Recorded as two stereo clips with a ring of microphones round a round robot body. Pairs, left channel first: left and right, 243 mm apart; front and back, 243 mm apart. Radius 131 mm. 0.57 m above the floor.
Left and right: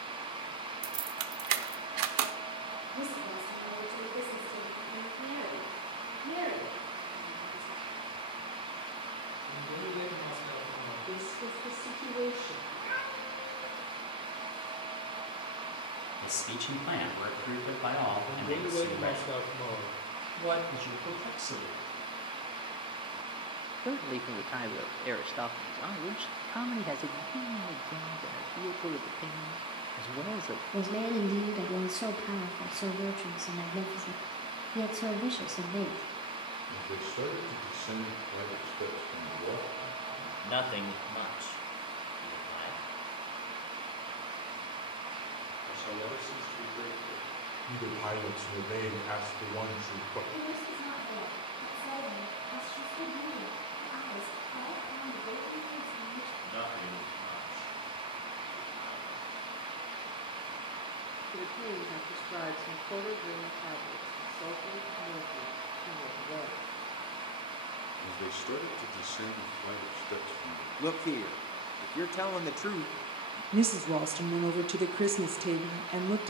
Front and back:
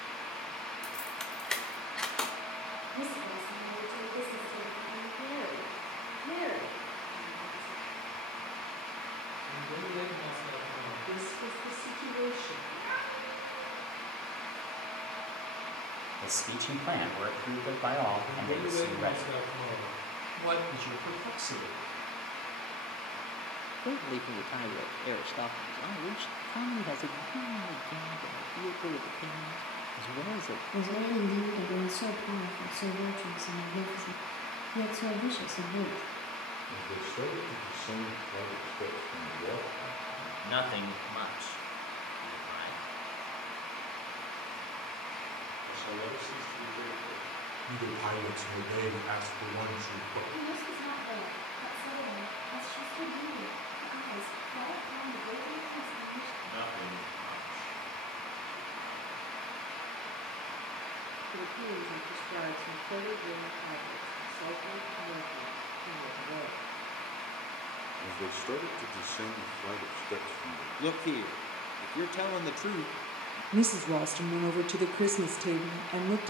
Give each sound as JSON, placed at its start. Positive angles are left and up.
{"t": 0.8, "sound": "keys jangling", "azimuth_deg": -90, "distance_m": 0.9}
{"t": 2.9, "sound": "a woman speaking", "azimuth_deg": -140, "distance_m": 3.0}
{"t": 5.2, "sound": "a woman speaking", "azimuth_deg": -80, "distance_m": 2.0}
{"t": 9.5, "sound": "a man speaking", "azimuth_deg": -125, "distance_m": 6.5}
{"t": 11.1, "sound": "a woman speaking", "azimuth_deg": -165, "distance_m": 1.8}
{"t": 12.7, "sound": "a cat meowing", "azimuth_deg": -155, "distance_m": 8.0}
{"t": 16.2, "sound": "a man speaking", "azimuth_deg": 100, "distance_m": 3.0}
{"t": 18.2, "sound": "a man speaking", "azimuth_deg": 25, "distance_m": 1.8}
{"t": 20.4, "sound": "a man speaking", "azimuth_deg": -155, "distance_m": 2.5}
{"t": 23.9, "sound": "a man speaking", "azimuth_deg": -10, "distance_m": 0.6}
{"t": 30.7, "sound": "a woman speaking", "azimuth_deg": -5, "distance_m": 1.3}
{"t": 36.7, "sound": "a man speaking", "azimuth_deg": -65, "distance_m": 2.0}
{"t": 40.4, "sound": "a man speaking", "azimuth_deg": 30, "distance_m": 1.9}
{"t": 45.6, "sound": "a man speaking", "azimuth_deg": -165, "distance_m": 8.5}
{"t": 47.7, "sound": "a man speaking", "azimuth_deg": 175, "distance_m": 2.5}
{"t": 50.3, "sound": "a woman speaking", "azimuth_deg": 160, "distance_m": 7.5}
{"t": 56.4, "sound": "a man speaking", "azimuth_deg": -140, "distance_m": 8.0}
{"t": 61.3, "sound": "a woman speaking", "azimuth_deg": 175, "distance_m": 1.1}
{"t": 68.0, "sound": "a man speaking", "azimuth_deg": 80, "distance_m": 1.3}
{"t": 70.8, "sound": "a man speaking", "azimuth_deg": 20, "distance_m": 0.7}
{"t": 73.5, "sound": "a woman speaking", "azimuth_deg": -135, "distance_m": 0.7}